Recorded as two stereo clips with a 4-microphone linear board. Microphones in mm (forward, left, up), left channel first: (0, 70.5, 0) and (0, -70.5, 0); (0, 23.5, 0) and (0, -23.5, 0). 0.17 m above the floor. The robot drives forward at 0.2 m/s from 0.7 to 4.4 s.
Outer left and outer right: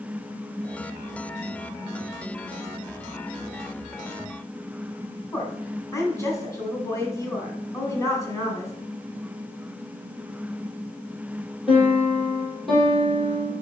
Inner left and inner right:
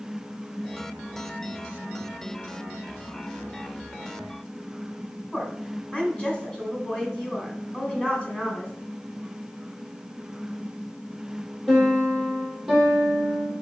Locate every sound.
5.3 s a woman speaking: 20° left (ahead or behind), 1.7 m
11.7 s a piano: centre (ahead or behind), 3 m